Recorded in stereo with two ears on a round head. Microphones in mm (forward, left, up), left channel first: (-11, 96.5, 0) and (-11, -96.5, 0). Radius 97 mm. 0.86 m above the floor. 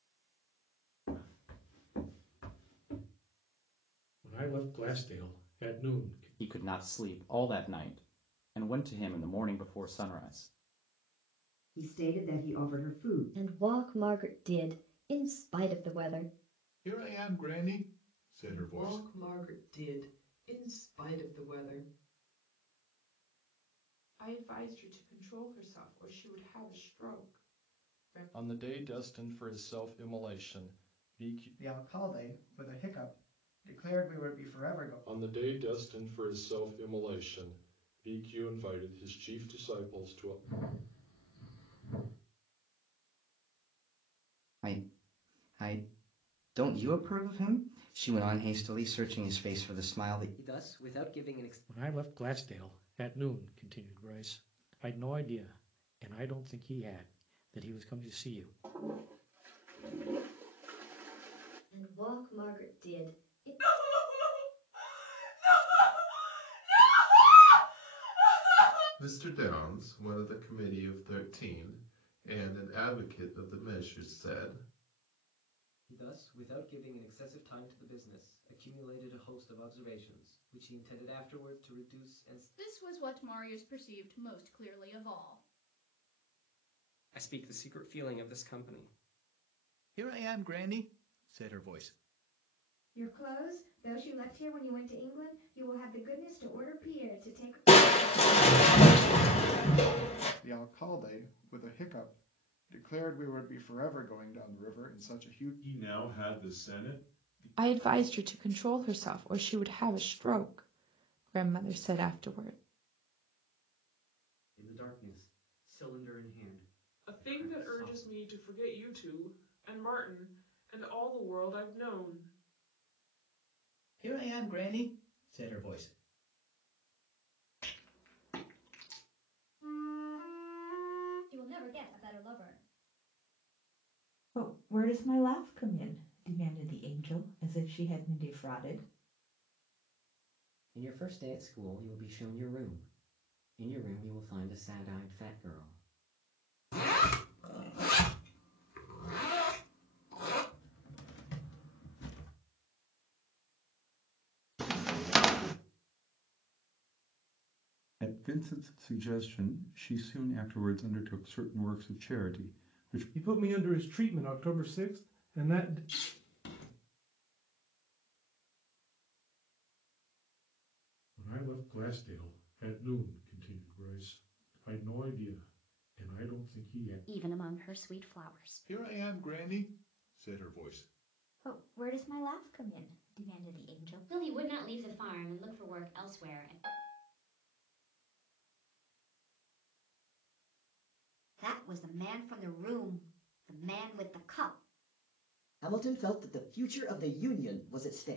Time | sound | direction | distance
1.1 | footsteps | 75° left (ahead or behind) | 2.5 m
4.2 | a man speaking | 35° left (ahead or behind) | 2.5 m
6.4 | a man speaking | 20° left (ahead or behind) | 0.6 m
11.8 | a woman speaking | 55° left (ahead or behind) | 1.7 m
13.3 | a woman speaking | 30° right (ahead or behind) | 0.8 m
16.9 | a man speaking | 35° left (ahead or behind) | 2.5 m
18.4 | a woman speaking | 70° left (ahead or behind) | 6 m
24.2 | a woman speaking | 70° left (ahead or behind) | 3 m
28.3 | a man speaking | centre (ahead or behind) | 1.1 m
31.6 | a man speaking | 50° left (ahead or behind) | 3.5 m
35.1 | a man speaking | 30° right (ahead or behind) | 3 m
40.4 | a crack | 80° left | 4.5 m
44.6 | a man speaking | 20° right (ahead or behind) | 1.1 m
50.4 | a man speaking | 50° left (ahead or behind) | 1.1 m
51.7 | a man speaking | centre (ahead or behind) | 0.6 m
58.6 | a toilet flushing | 10° right (ahead or behind) | 0.6 m
61.7 | a woman speaking | 75° left (ahead or behind) | 4 m
63.6 | a scream | 80° left | 5.5 m
69.0 | a man speaking | 80° left | 3.5 m
75.9 | a man speaking | 80° left | 4 m
82.6 | a woman speaking | 45° left (ahead or behind) | 1.2 m
87.2 | a man speaking | 50° left (ahead or behind) | 0.9 m
90.0 | a man speaking | 55° right (ahead or behind) | 0.6 m
93.0 | a woman speaking | 60° left (ahead or behind) | 4 m
97.7 | crushing | 30° left (ahead or behind) | 1.0 m
100.4 | a man speaking | 35° left (ahead or behind) | 0.9 m
105.6 | a man speaking | 50° left (ahead or behind) | 4 m
107.6 | a woman speaking | 25° right (ahead or behind) | 0.6 m
114.6 | a man speaking | 65° left (ahead or behind) | 4 m
117.1 | a woman speaking | 80° left | 3 m
124.0 | a man speaking | 35° left (ahead or behind) | 3 m
127.6 | a rattle | 10° left (ahead or behind) | 2 m
129.6 | a flute | 75° left (ahead or behind) | 3.5 m
131.3 | a woman speaking | 30° right (ahead or behind) | 3 m
134.3 | a woman speaking | 30° left (ahead or behind) | 1.0 m
140.8 | a man speaking | 20° right (ahead or behind) | 1.2 m
146.7 | a zipper | 50° left (ahead or behind) | 1.5 m
150.5 | a cupboard door | 60° left (ahead or behind) | 1.2 m
154.6 | a crack | centre (ahead or behind) | 0.5 m
158.0 | a man speaking | centre (ahead or behind) | 1.1 m
163.2 | a man speaking | 10° right (ahead or behind) | 1.0 m
165.9 | a squeak | 55° left (ahead or behind) | 1.2 m
171.2 | a man speaking | 80° left | 4 m
177.1 | a woman speaking | 5° left (ahead or behind) | 0.7 m
178.7 | a man speaking | 35° left (ahead or behind) | 1.2 m
181.4 | a woman speaking | 20° left (ahead or behind) | 1.7 m
184.1 | a woman speaking | 35° right (ahead or behind) | 3 m
186.6 | a piano | 25° right (ahead or behind) | 1.5 m
191.4 | a woman speaking | 60° right (ahead or behind) | 2 m
195.6 | a man speaking | 45° left (ahead or behind) | 1.4 m